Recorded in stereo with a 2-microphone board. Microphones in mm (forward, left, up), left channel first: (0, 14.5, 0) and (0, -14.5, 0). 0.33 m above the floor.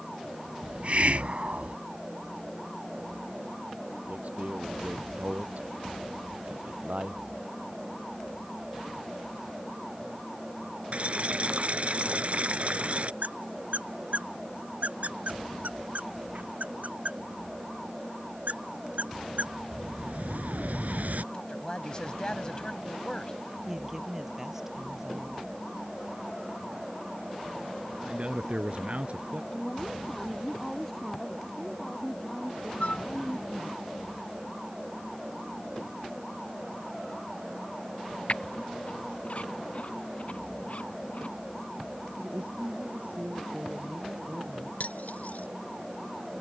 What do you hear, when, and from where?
0.6 s a hiss: 55° right (ahead or behind)
4.1 s a man speaking: 60° right (ahead or behind)
10.9 s boiling: 50° right (ahead or behind)
13.2 s a squeak: 65° right (ahead or behind)
19.7 s an explosion: 75° right (ahead or behind)
21.3 s a man speaking: 30° left (ahead or behind)
23.7 s a woman speaking: 15° right (ahead or behind)
28.0 s a man speaking: 50° right (ahead or behind)
29.5 s a woman speaking: 10° left (ahead or behind)
32.8 s a flute: 50° left (ahead or behind)
38.3 s a squeak: 50° left (ahead or behind)
42.2 s a woman speaking: 75° right (ahead or behind)
44.8 s cutlery clinking: 65° left (ahead or behind)